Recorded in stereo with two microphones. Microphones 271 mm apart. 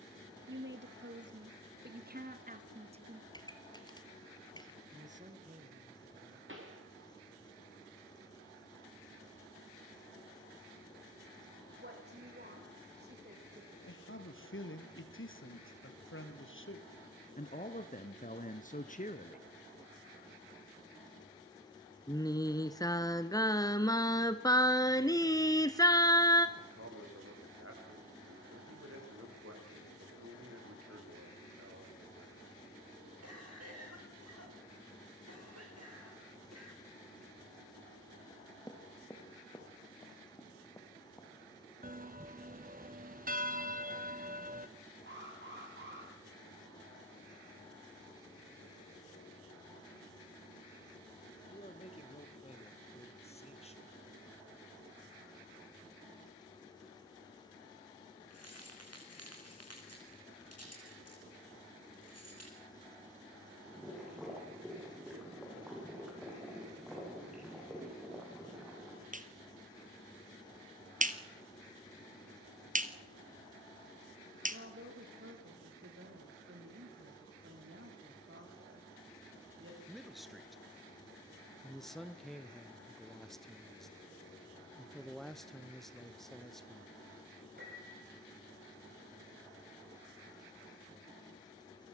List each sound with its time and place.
0.5 s a woman speaking: 45° right (ahead or behind), 3 m; by 3.2 s 20° right (ahead or behind), 1.8 m
3.3 s a pop: 15° left (ahead or behind), 2 m
4.9 s a man speaking: 30° right (ahead or behind), 2.0 m
6.5 s a pop: 50° right (ahead or behind), 5 m
11.8 s a woman speaking: 40° right (ahead or behind), 5.5 m
13.8 s a man speaking: 50° left (ahead or behind), 2.5 m
17.4 s a man speaking: 30° left (ahead or behind), 1.3 m
22.1 s singing: 15° left (ahead or behind), 1.2 m
26.6 s a man speaking: 60° right (ahead or behind), 9 m
33.2 s a cough: 70° right (ahead or behind), 9 m
38.3 s knocking: 10° left (ahead or behind), 3.5 m
41.8 s a bell: 35° right (ahead or behind), 1.5 m
45.1 s an alarm: 45° right (ahead or behind), 8.5 m
51.5 s a man speaking: 25° left (ahead or behind), 2.5 m
58.3 s keys jangling: 70° left (ahead or behind), 5.5 m
63.6 s boiling: centre (ahead or behind), 10 m
69.1 s a clap: 30° right (ahead or behind), 1.5 m
74.5 s a woman speaking: 50° right (ahead or behind), 7 m
79.9 s a man speaking: centre (ahead or behind), 1.3 m
81.6 s a man speaking: centre (ahead or behind), 1.4 m
87.6 s a piano: 40° right (ahead or behind), 7.5 m